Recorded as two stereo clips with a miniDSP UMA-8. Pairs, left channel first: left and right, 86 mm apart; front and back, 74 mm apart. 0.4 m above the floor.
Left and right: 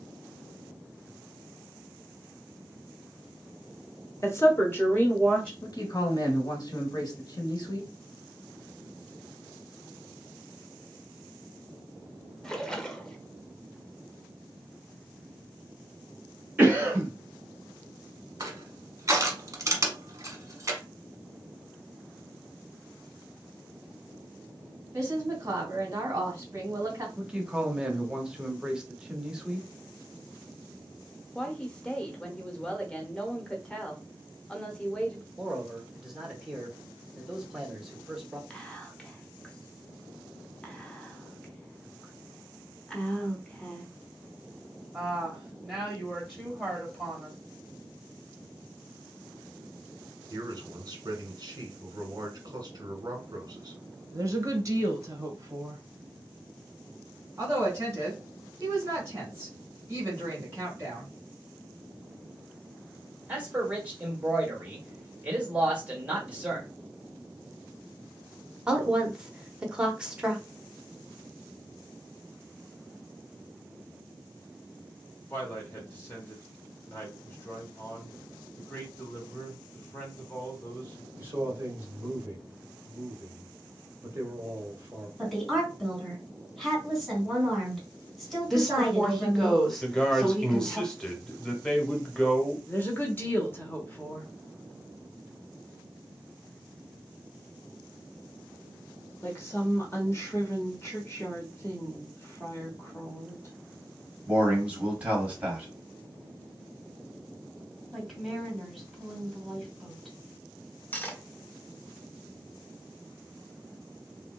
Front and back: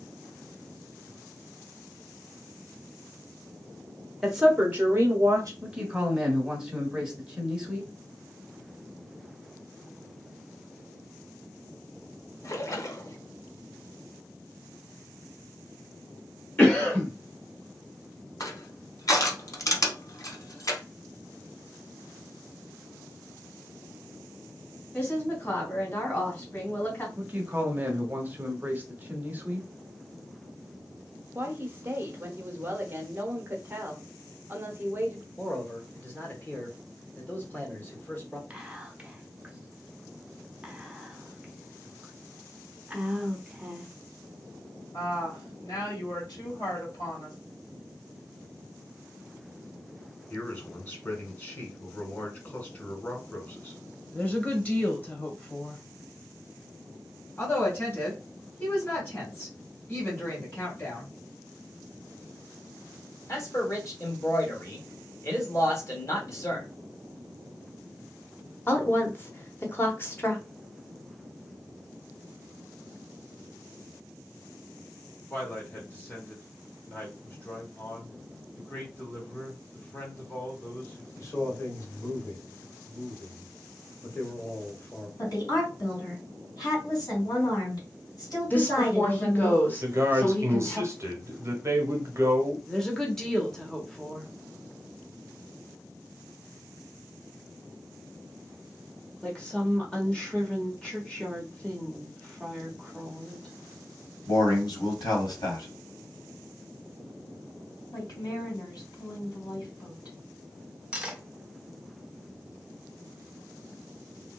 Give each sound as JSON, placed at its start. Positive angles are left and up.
{"t": 4.2, "sound": "a woman speaking", "azimuth_deg": 100, "distance_m": 0.9}
{"t": 5.6, "sound": "a man speaking", "azimuth_deg": 105, "distance_m": 1.2}
{"t": 12.4, "sound": "a splash", "azimuth_deg": 10, "distance_m": 0.6}
{"t": 16.6, "sound": "a cough", "azimuth_deg": -45, "distance_m": 1.2}
{"t": 18.4, "sound": "crushing", "azimuth_deg": -40, "distance_m": 0.8}
{"t": 24.9, "sound": "a woman speaking", "azimuth_deg": -45, "distance_m": 2.0}
{"t": 27.2, "sound": "a man speaking", "azimuth_deg": -160, "distance_m": 0.8}
{"t": 31.4, "sound": "a woman speaking", "azimuth_deg": 160, "distance_m": 0.9}
{"t": 35.4, "sound": "a man speaking", "azimuth_deg": -15, "distance_m": 1.3}
{"t": 38.5, "sound": "whispering", "azimuth_deg": 145, "distance_m": 0.8}
{"t": 44.9, "sound": "a woman speaking", "azimuth_deg": 0, "distance_m": 1.8}
{"t": 50.3, "sound": "a man speaking", "azimuth_deg": -55, "distance_m": 1.6}
{"t": 54.1, "sound": "a woman speaking", "azimuth_deg": -60, "distance_m": 1.1}
{"t": 57.4, "sound": "a woman speaking", "azimuth_deg": -50, "distance_m": 1.7}
{"t": 63.3, "sound": "a man speaking", "azimuth_deg": -25, "distance_m": 1.5}
{"t": 68.7, "sound": "a woman speaking", "azimuth_deg": -20, "distance_m": 0.9}
{"t": 75.3, "sound": "a man speaking", "azimuth_deg": 45, "distance_m": 1.6}
{"t": 81.2, "sound": "a man speaking", "azimuth_deg": -35, "distance_m": 1.7}
{"t": 85.2, "sound": "a woman speaking", "azimuth_deg": 0, "distance_m": 2.5}
{"t": 88.5, "sound": "a woman speaking", "azimuth_deg": 5, "distance_m": 0.8}
{"t": 89.8, "sound": "a man speaking", "azimuth_deg": 170, "distance_m": 1.0}
{"t": 92.7, "sound": "a woman speaking", "azimuth_deg": 80, "distance_m": 0.9}
{"t": 99.2, "sound": "a woman speaking", "azimuth_deg": 65, "distance_m": 1.3}
{"t": 104.3, "sound": "a man speaking", "azimuth_deg": -15, "distance_m": 1.8}
{"t": 107.9, "sound": "a woman speaking", "azimuth_deg": 0, "distance_m": 2.0}
{"t": 110.9, "sound": "cutlery clinking", "azimuth_deg": 125, "distance_m": 0.6}